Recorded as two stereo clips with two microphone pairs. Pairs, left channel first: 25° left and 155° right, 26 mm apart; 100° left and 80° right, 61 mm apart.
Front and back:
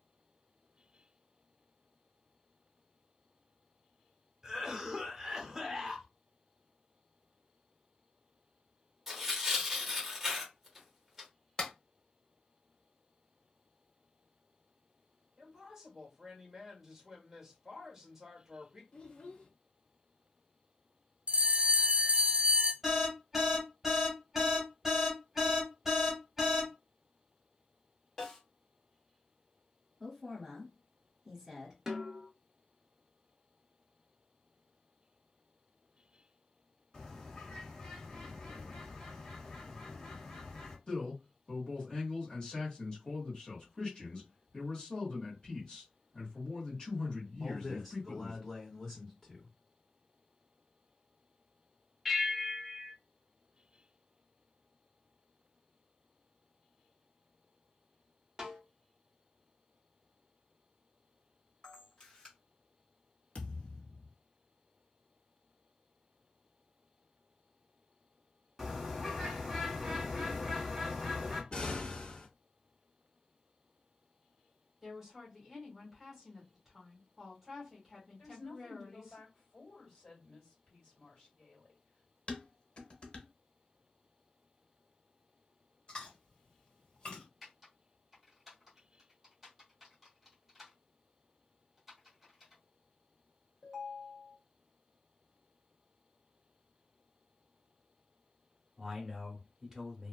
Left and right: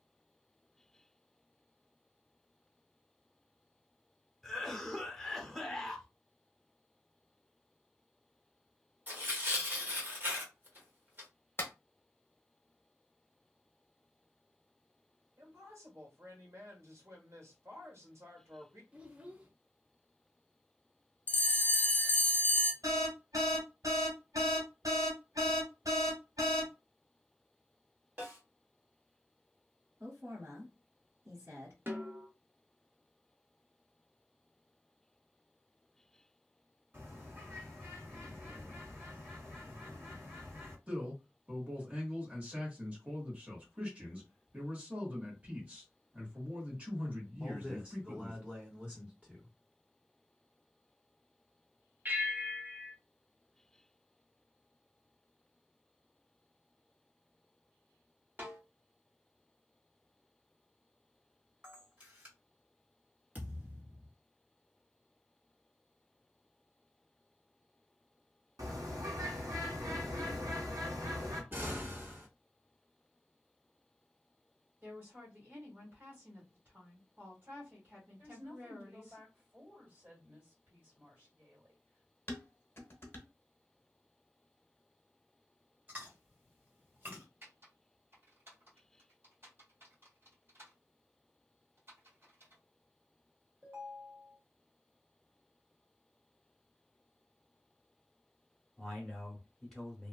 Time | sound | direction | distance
4.4 | a cough | 175° left | 0.9 m
9.1 | tearing paper | 75° right | 1.4 m
11.6 | a clap | 80° left | 0.7 m
15.4 | a woman speaking | 80° right | 1.2 m
18.9 | a child speaking | 15° right | 0.6 m
21.3 | a bell | 160° left | 0.5 m
22.8 | an alarm | 70° right | 1.5 m
28.2 | a snare drum | 35° right | 1.6 m
30.0 | a woman speaking | 95° right | 1.6 m
31.9 | a snare drum | 85° right | 0.8 m
36.9 | a bird | 30° right | 1.5 m
40.9 | a man speaking | 15° right | 1.3 m
47.4 | a man speaking | 35° right | 1.5 m
52.0 | a bell | 65° right | 0.6 m
58.4 | a snare drum | 105° right | 1.5 m
61.6 | a camera shutter | 25° right | 2.0 m
63.4 | a thud | 15° right | 1.2 m
68.6 | a bird | 65° right | 1.0 m
71.5 | an explosion | 25° right | 1.1 m
74.8 | a woman speaking | 85° right | 1.3 m
78.2 | a woman speaking | 25° right | 1.9 m
82.3 | dishes clattering | 60° left | 0.8 m
85.9 | chewing | 25° right | 1.8 m
87.4 | typing on a keyboard | 75° right | 1.5 m
93.6 | a ringtone | 50° right | 1.2 m
98.8 | a man speaking | 175° left | 0.8 m